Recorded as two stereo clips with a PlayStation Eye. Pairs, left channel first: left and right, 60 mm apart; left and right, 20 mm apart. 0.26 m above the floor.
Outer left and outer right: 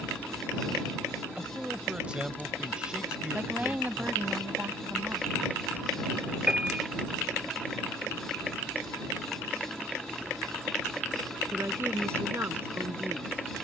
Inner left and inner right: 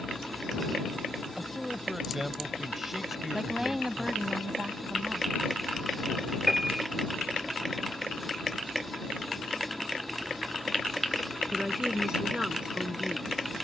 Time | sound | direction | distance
1.4 | a man speaking | 15° right (ahead or behind) | ?
3.3 | a woman speaking | 25° right (ahead or behind) | ?
6.5 | a piano | 15° right (ahead or behind) | ?
11.5 | a woman speaking | 45° right (ahead or behind) | ?